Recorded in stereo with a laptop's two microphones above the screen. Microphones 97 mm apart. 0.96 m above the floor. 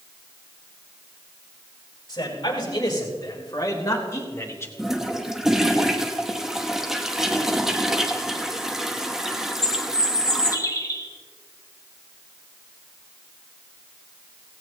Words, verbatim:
said, I was innocent then, for I had not eaten any chicken.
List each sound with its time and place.
2.1 s a man speaking: 45° left (ahead or behind), 5.5 m; by 4.7 s 25° left (ahead or behind), 2.5 m
4.8 s a toilet flushing: 5° right (ahead or behind), 0.9 m
9.6 s a bird: 35° left (ahead or behind), 1.3 m